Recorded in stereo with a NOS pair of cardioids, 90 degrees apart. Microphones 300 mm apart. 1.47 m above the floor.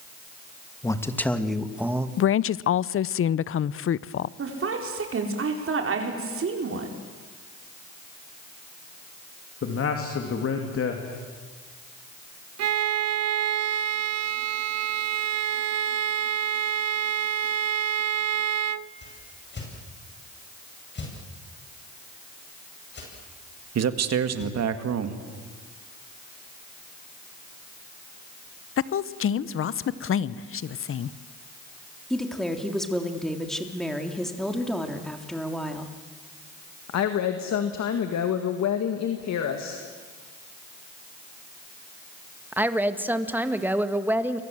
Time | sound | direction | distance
0.8 | a man speaking | 10° left | 2 m
2.2 | a woman speaking | 45° left | 0.7 m
4.4 | a woman speaking | 45° right | 5 m
9.6 | a man speaking | 45° left | 3 m
12.6 | a violin | 65° right | 0.7 m
19.0 | a whoosh | 35° left | 8.5 m
23.8 | a man speaking | 55° right | 2 m
28.8 | a woman speaking | 45° left | 1.1 m
32.1 | a woman speaking | straight ahead | 3.5 m
36.9 | a woman speaking | 60° left | 2 m
42.5 | a woman speaking | 5° right | 2.0 m